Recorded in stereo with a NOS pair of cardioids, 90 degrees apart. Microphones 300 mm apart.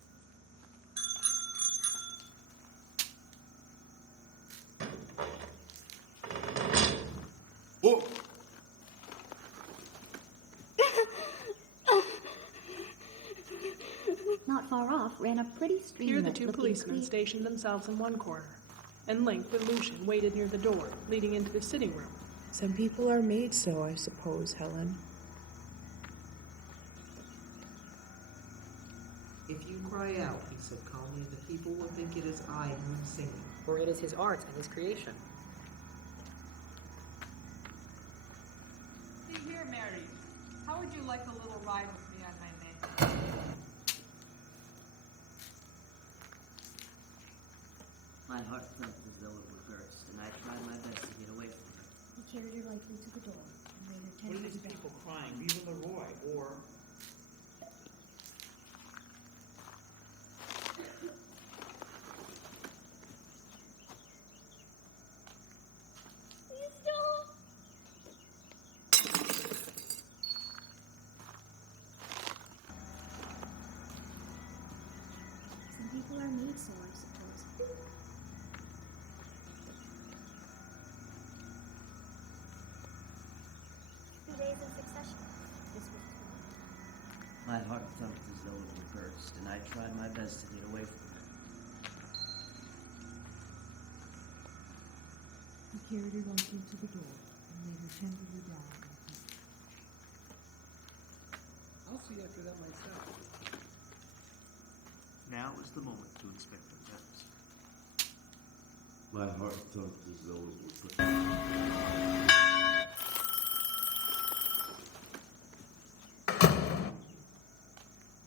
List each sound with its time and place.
1.0 s a bicycle bell: 65° right, 2.5 m; by 2.2 s 75° right, 3.5 m
4.8 s a rattle: 45° right, 1.0 m
7.8 s a shout: 55° right, 1.0 m
10.8 s a gasp: 25° left, 0.6 m
14.5 s a woman speaking: 45° right, 0.8 m
16.1 s a woman speaking: 65° right, 1.1 m
22.5 s a woman speaking: 30° right, 0.8 m
29.5 s a woman speaking: 70° right, 3 m
33.7 s a man speaking: 55° right, 1.0 m
39.3 s a woman speaking: 70° right, 2.5 m
42.8 s a door slam: 50° right, 1.3 m
48.3 s a man speaking: 65° right, 2.5 m
52.2 s a woman speaking: 65° right, 2 m
54.3 s a woman speaking: 70° right, 3.5 m
57.6 s a pop: 50° right, 1.4 m
60.8 s a cough: 70° right, 3.5 m
66.5 s crying: 25° left, 0.8 m
68.9 s breaking glass: 70° right, 0.6 m
70.2 s a bell: 60° right, 1.2 m
75.7 s a woman speaking: 60° right, 2.5 m
77.6 s a cowbell: 60° right, 1.9 m
84.3 s a woman speaking: 50° right, 1.1 m
87.5 s a man speaking: 55° right, 1.5 m
92.1 s a bell: 60° right, 1.9 m
95.7 s a woman speaking: 35° right, 1.2 m
101.9 s a man speaking: 65° right, 2.5 m
105.3 s a man speaking: 65° left, 1.5 m
109.1 s a man speaking: 70° right, 2.5 m
111.0 s a bell: 70° left, 0.9 m
113.0 s a phone ringing: 70° left, 1.2 m
116.3 s a door slam: 50° left, 0.9 m